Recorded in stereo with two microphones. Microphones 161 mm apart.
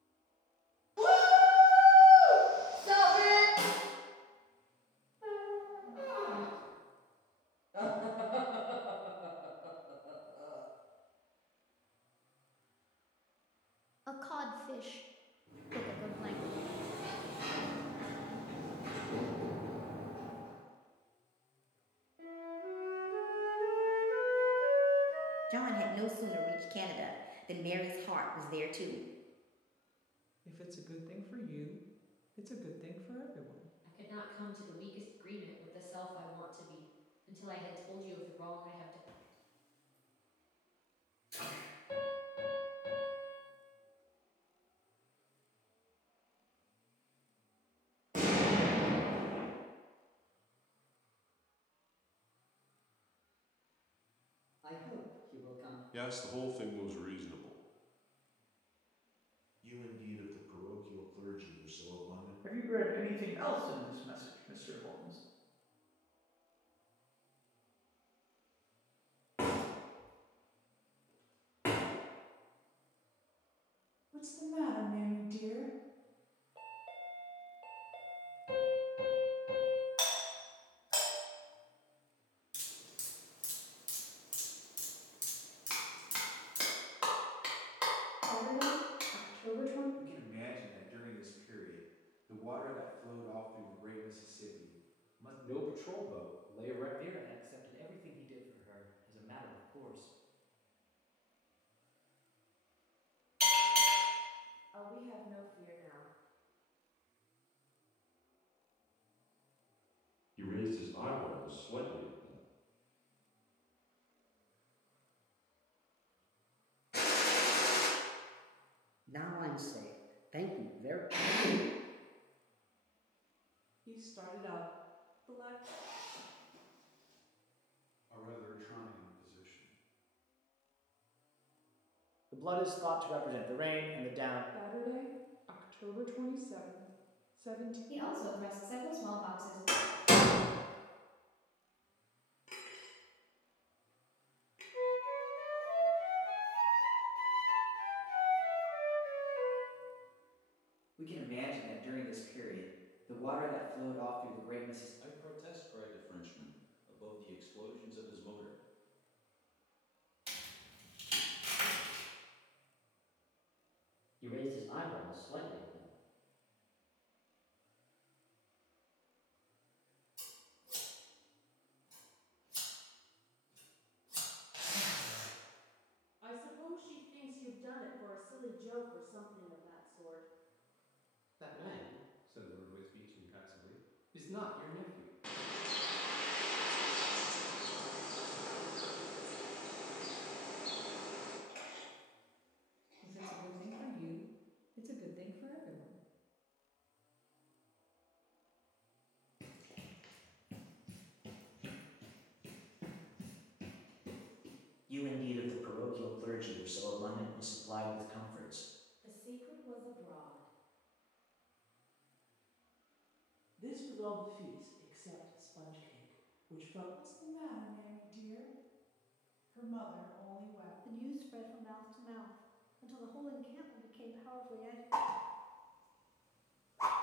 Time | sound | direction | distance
1.0 | a shout | 5° right (ahead or behind) | 1.7 m
3.6 | a snare drum | 45° left (ahead or behind) | 0.8 m
5.2 | a squeak | 5° right (ahead or behind) | 1.2 m
7.7 | laughter | 60° right (ahead or behind) | 1.5 m
14.1 | a woman speaking | centre (ahead or behind) | 0.6 m
15.5 | a sliding door | 80° right | 1.3 m
22.2 | a flute | 75° right (ahead or behind) | 0.8 m
25.5 | a woman speaking | 60° right (ahead or behind) | 0.5 m
30.4 | a woman speaking | centre (ahead or behind) | 0.7 m
33.8 | a woman speaking | 70° left (ahead or behind) | 1.6 m
39.1 | a splash | 75° right (ahead or behind) | 1.6 m
41.9 | a piano | 25° left (ahead or behind) | 1.4 m
48.1 | an explosion | 50° right (ahead or behind) | 1.0 m
54.6 | a man speaking | 25° right (ahead or behind) | 1.8 m
55.9 | a man speaking | centre (ahead or behind) | 0.7 m
59.6 | a man speaking | 40° right (ahead or behind) | 0.9 m
62.4 | a man speaking | 20° right (ahead or behind) | 0.7 m
69.4 | a door slam | 15° left (ahead or behind) | 1.0 m
74.1 | a woman speaking | 15° right (ahead or behind) | 0.9 m
76.5 | a chime | 30° right (ahead or behind) | 0.5 m
78.5 | a piano | 75° right (ahead or behind) | 1.8 m
80.0 | a doorbell | 25° left (ahead or behind) | 0.8 m
82.5 | dripping | 50° right (ahead or behind) | 1.3 m
85.7 | a clap | 5° right (ahead or behind) | 1.3 m
88.3 | a woman speaking | 40° left (ahead or behind) | 1.6 m
90.0 | a man speaking | 30° right (ahead or behind) | 1.8 m
95.4 | a man speaking | 15° left (ahead or behind) | 1.3 m
97.0 | a man speaking | 50° right (ahead or behind) | 0.9 m
103.4 | a bell | 70° right (ahead or behind) | 1.7 m
104.7 | a woman speaking | 10° right (ahead or behind) | 0.9 m
110.4 | a man speaking | 50° left (ahead or behind) | 1.3 m
116.9 | a gunshot | 75° left (ahead or behind) | 0.7 m
119.1 | a man speaking | 65° right (ahead or behind) | 0.5 m
121.1 | a drill | 40° right (ahead or behind) | 1.6 m
123.9 | a woman speaking | 25° right (ahead or behind) | 0.7 m
125.6 | a zipper | 50° right (ahead or behind) | 0.9 m
128.1 | a man speaking | 70° left (ahead or behind) | 2.0 m
132.3 | a man speaking | 25° right (ahead or behind) | 0.6 m
134.5 | a woman speaking | 30° right (ahead or behind) | 0.7 m
137.9 | a woman speaking | 55° left (ahead or behind) | 1.3 m
139.7 | a door slam | 60° left (ahead or behind) | 1.6 m
142.5 | cutlery clinking | 50° left (ahead or behind) | 0.7 m
144.7 | a flute | 65° left (ahead or behind) | 1.1 m
151.0 | a man speaking | 40° left (ahead or behind) | 1.6 m
155.0 | a man speaking | 35° left (ahead or behind) | 1.1 m
160.3 | a crack | 35° right (ahead or behind) | 1.9 m
164.2 | a man speaking | 40° left (ahead or behind) | 1.7 m
170.2 | scissors | 25° right (ahead or behind) | 1.4 m
174.5 | a zipper | 30° right (ahead or behind) | 1.0 m
176.2 | a woman speaking | 40° right (ahead or behind) | 1.1 m
181.4 | a man speaking | 25° right (ahead or behind) | 1.1 m
185.2 | a bird | 5° left (ahead or behind) | 0.6 m
191.5 | a squeak | 70° left (ahead or behind) | 2.0 m
193.0 | a woman speaking | 75° right (ahead or behind) | 0.8 m
199.4 | running footsteps | 25° left (ahead or behind) | 0.9 m
204.9 | a man speaking | 5° left (ahead or behind) | 1.3 m
209.0 | a woman speaking | 15° right (ahead or behind) | 1.7 m
213.6 | a woman speaking | 40° right (ahead or behind) | 0.8 m
216.9 | a woman speaking | 40° left (ahead or behind) | 1.8 m
220.8 | a woman speaking | 5° right (ahead or behind) | 0.8 m
224.9 | a whoosh | 15° left (ahead or behind) | 0.6 m